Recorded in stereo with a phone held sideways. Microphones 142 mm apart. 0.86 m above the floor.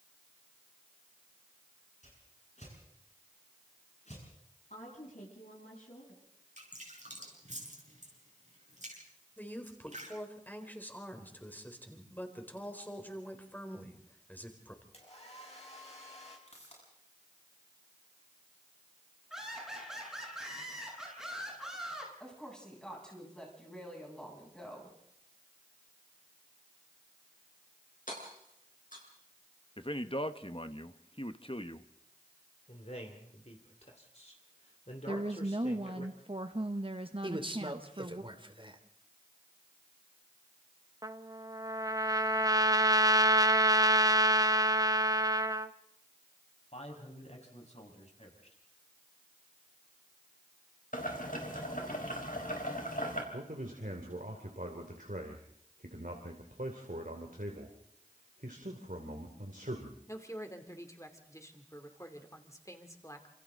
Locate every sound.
2.0 s a whoosh: 60° left (ahead or behind), 9 m
4.7 s a woman speaking: 70° left (ahead or behind), 8 m
6.6 s dripping: 55° right (ahead or behind), 6 m
9.4 s a man speaking: 15° left (ahead or behind), 3.5 m
14.9 s a hair dryer: 45° left (ahead or behind), 5 m
16.5 s a pop: 50° left (ahead or behind), 9.5 m
19.3 s laughter: 5° right (ahead or behind), 10 m
22.2 s a woman speaking: 5° left (ahead or behind), 8 m
28.1 s hammering: 70° left (ahead or behind), 6 m
29.8 s a man speaking: 40° left (ahead or behind), 1.2 m
32.7 s a man speaking: 50° left (ahead or behind), 2.5 m
35.1 s a woman speaking: 40° right (ahead or behind), 1.1 m
37.2 s a man speaking: 35° right (ahead or behind), 2.5 m
41.0 s a trumpet: 25° right (ahead or behind), 0.9 m
46.7 s a man speaking: 50° left (ahead or behind), 6 m
50.9 s boiling: 75° left (ahead or behind), 4.5 m
53.3 s a man speaking: 75° right (ahead or behind), 3 m
60.1 s a woman speaking: 20° left (ahead or behind), 3 m